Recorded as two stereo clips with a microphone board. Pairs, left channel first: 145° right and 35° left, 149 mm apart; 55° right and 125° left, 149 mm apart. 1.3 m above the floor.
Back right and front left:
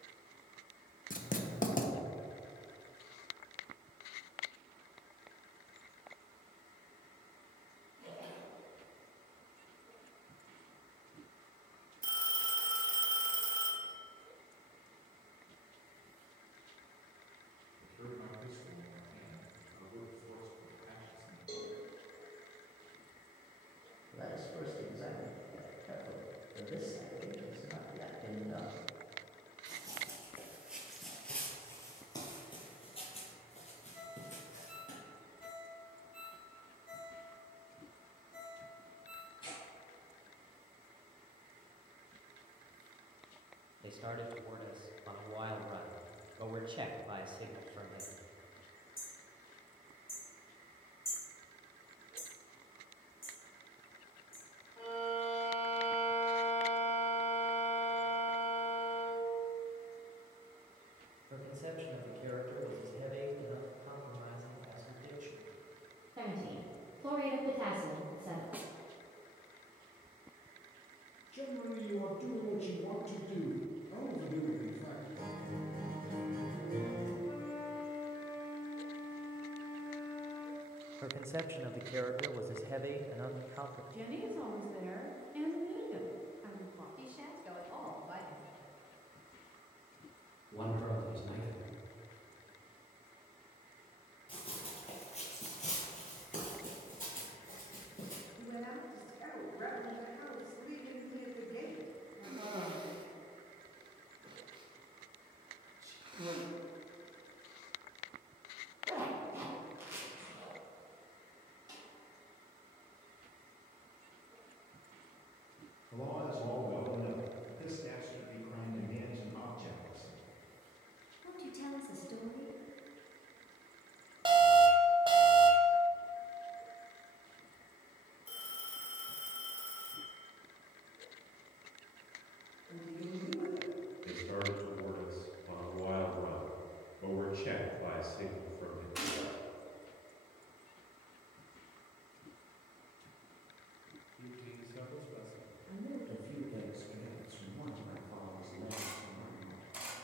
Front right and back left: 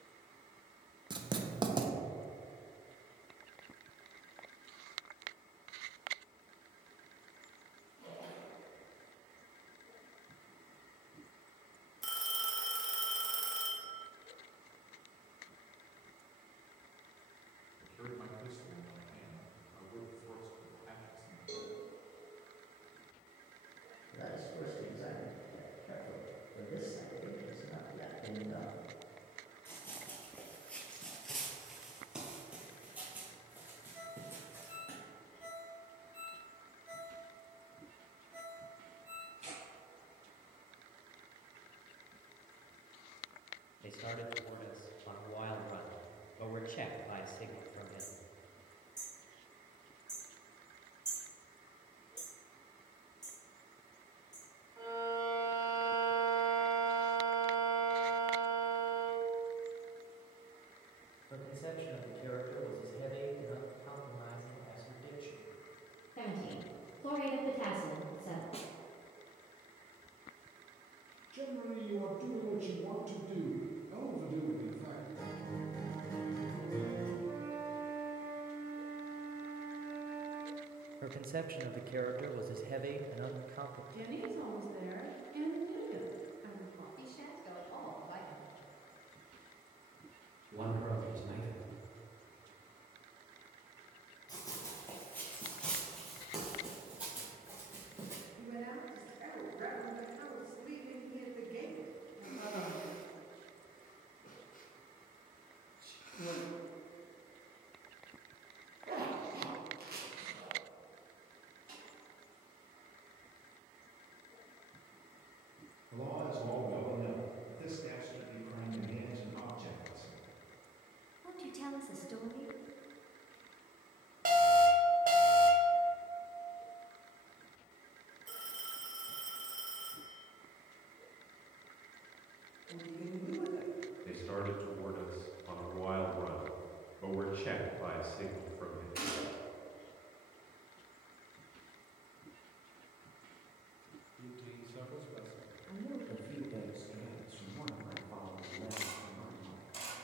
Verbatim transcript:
They started toward us on a wild run, but were checked by a signal from him. Her conception of the character was as heavy and uncompromising as her diction. seventeen. Chlorate of potassium, seven. Generally, you are doing what you want to do. Overdoing, in fact. Her conception of the character was as heavy and uncompromising. Jenny is almost there, and Nina. These shots don't all like her. One broke his knife. He went out to scout, grabbing the house, leaving me at the gate. The law is all well known. This statute of the crime demands an object lesson. Won't you tell us a story? They started toward us on a wild run, but were checked by a signal from him. Fifteen seconds left. I know the few days we had some one of my father's lost in my heart.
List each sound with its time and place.
1.1 s writing: 175° right, 0.6 m
8.0 s a splash: 10° right, 2.5 m
12.0 s a phone ringing: 35° left, 1.1 m
17.8 s a man speaking: 25° left, 1.3 m
21.5 s a cowbell: 80° right, 1.7 m
24.1 s a man speaking: 60° right, 1.0 m
29.6 s running footsteps: 5° left, 1.4 m; by 34.9 s 165° right, 2.5 m
33.9 s a ringtone: 160° right, 1.5 m
39.4 s tearing paper: 160° left, 2 m
43.8 s a man speaking: 25° right, 0.7 m
48.0 s hammering: 120° right, 1.7 m
54.8 s a violin: straight behind, 1.6 m
61.3 s a man speaking: straight ahead, 1.4 m
66.2 s a woman speaking: 25° right, 0.9 m
68.5 s a snare drum: 40° right, 0.6 m
71.3 s a man speaking: 165° left, 0.9 m
75.2 s a guitar: 10° left, 1.7 m
77.2 s a flute: 170° right, 0.8 m
81.0 s a man speaking: 110° left, 0.5 m
83.9 s a woman speaking: 115° left, 1.1 m
87.0 s a woman speaking: 45° right, 1.3 m
90.5 s a man speaking: 160° left, 1.6 m
94.3 s running footsteps: 110° right, 1.7 m; by 98.2 s 165° right, 3 m
98.4 s a woman speaking: 150° left, 1.8 m
102.2 s a cough: 25° right, 0.7 m
105.8 s whispering: 105° left, 1.4 m
108.9 s a zipper: 110° left, 1.2 m
111.7 s a snare drum: 100° left, 1.8 m
115.9 s a man speaking: 150° left, 1.2 m
121.2 s a woman speaking: 145° right, 1.2 m
124.2 s an alarm: 95° left, 0.7 m
128.3 s a phone ringing: 95° right, 1.5 m
132.7 s a woman speaking: 120° right, 2.5 m
134.1 s a man speaking: 135° right, 1.3 m
138.9 s a gunshot: 55° right, 1.4 m
144.2 s a man speaking: straight behind, 0.9 m
145.7 s a woman speaking: 40° left, 0.9 m
148.7 s a camera shutter: 40° right, 1.0 m